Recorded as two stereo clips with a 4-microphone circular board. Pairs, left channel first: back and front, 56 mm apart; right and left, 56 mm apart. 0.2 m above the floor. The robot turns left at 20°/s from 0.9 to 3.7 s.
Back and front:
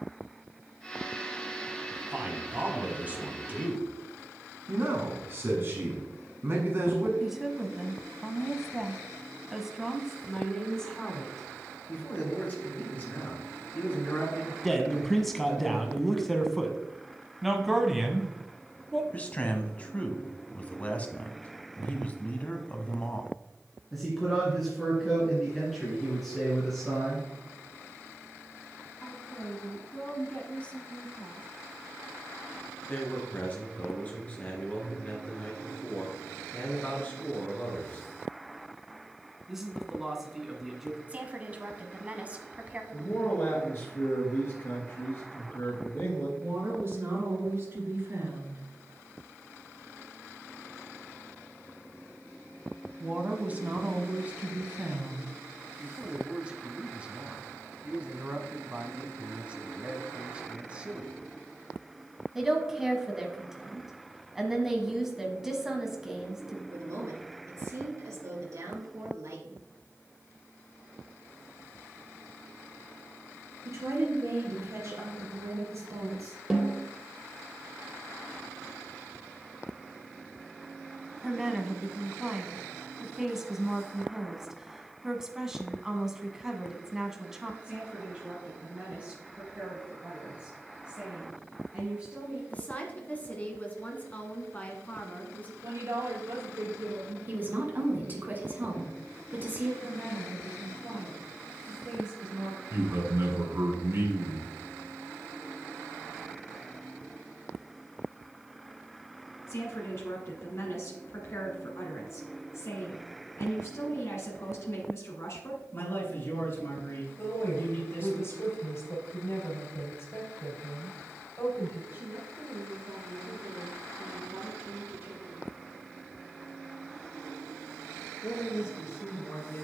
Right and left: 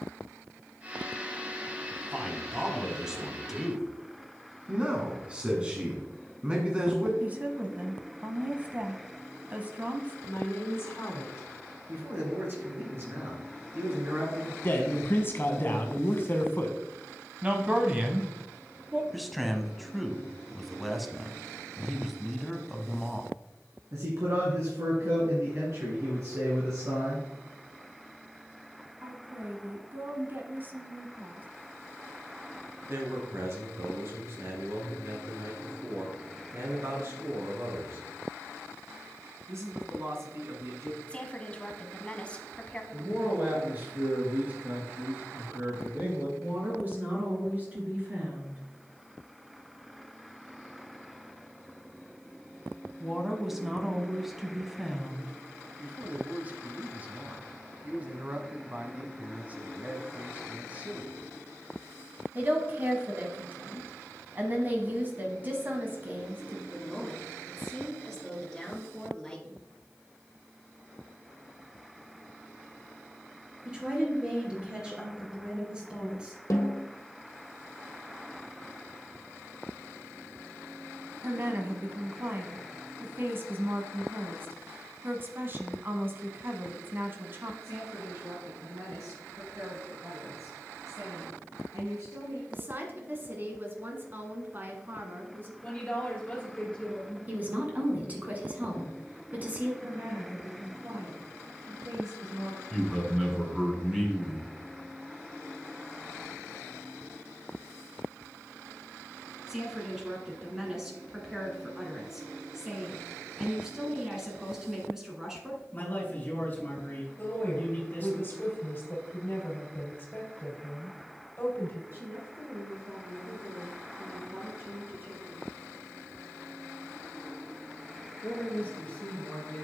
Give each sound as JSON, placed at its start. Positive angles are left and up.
{"t": 1.9, "sound": "a man speaking", "azimuth_deg": 40, "distance_m": 1.6}
{"t": 4.7, "sound": "a man speaking", "azimuth_deg": 25, "distance_m": 1.8}
{"t": 7.2, "sound": "a woman speaking", "azimuth_deg": 80, "distance_m": 1.1}
{"t": 10.2, "sound": "a woman speaking", "azimuth_deg": -110, "distance_m": 2.0}
{"t": 11.9, "sound": "a man speaking", "azimuth_deg": 130, "distance_m": 3.0}
{"t": 14.6, "sound": "a man speaking", "azimuth_deg": -95, "distance_m": 1.3}
{"t": 17.4, "sound": "a man speaking", "azimuth_deg": 85, "distance_m": 1.1}
{"t": 19.1, "sound": "a man speaking", "azimuth_deg": 180, "distance_m": 1.0}
{"t": 23.9, "sound": "a man speaking", "azimuth_deg": 90, "distance_m": 2.5}
{"t": 29.0, "sound": "a woman speaking", "azimuth_deg": 125, "distance_m": 1.3}
{"t": 32.9, "sound": "a man speaking", "azimuth_deg": 120, "distance_m": 2.5}
{"t": 39.5, "sound": "a man speaking", "azimuth_deg": 85, "distance_m": 1.7}
{"t": 41.1, "sound": "a woman speaking", "azimuth_deg": -40, "distance_m": 1.2}
{"t": 42.9, "sound": "a man speaking", "azimuth_deg": 145, "distance_m": 3.5}
{"t": 46.4, "sound": "a woman speaking", "azimuth_deg": 35, "distance_m": 3.5}
{"t": 53.0, "sound": "a woman speaking", "azimuth_deg": 10, "distance_m": 1.1}
{"t": 55.8, "sound": "a man speaking", "azimuth_deg": 50, "distance_m": 1.2}
{"t": 62.4, "sound": "a woman speaking", "azimuth_deg": 80, "distance_m": 1.6}
{"t": 66.7, "sound": "a woman speaking", "azimuth_deg": -10, "distance_m": 2.5}
{"t": 73.7, "sound": "a woman speaking", "azimuth_deg": 15, "distance_m": 3.0}
{"t": 76.5, "sound": "a snare drum", "azimuth_deg": -75, "distance_m": 1.6}
{"t": 81.2, "sound": "a woman speaking", "azimuth_deg": 75, "distance_m": 1.2}
{"t": 87.6, "sound": "a woman speaking", "azimuth_deg": 65, "distance_m": 4.0}
{"t": 92.5, "sound": "a woman speaking", "azimuth_deg": 125, "distance_m": 1.7}
{"t": 95.6, "sound": "a woman speaking", "azimuth_deg": -10, "distance_m": 3.0}
{"t": 97.3, "sound": "a woman speaking", "azimuth_deg": 40, "distance_m": 2.0}
{"t": 99.8, "sound": "a woman speaking", "azimuth_deg": 75, "distance_m": 4.5}
{"t": 102.7, "sound": "a man speaking", "azimuth_deg": 15, "distance_m": 2.5}
{"t": 109.5, "sound": "a woman speaking", "azimuth_deg": 165, "distance_m": 2.0}
{"t": 115.7, "sound": "a man speaking", "azimuth_deg": -140, "distance_m": 3.0}
{"t": 117.2, "sound": "a woman speaking", "azimuth_deg": -145, "distance_m": 3.5}
{"t": 121.9, "sound": "a woman speaking", "azimuth_deg": 45, "distance_m": 3.0}
{"t": 128.2, "sound": "a man speaking", "azimuth_deg": -150, "distance_m": 2.5}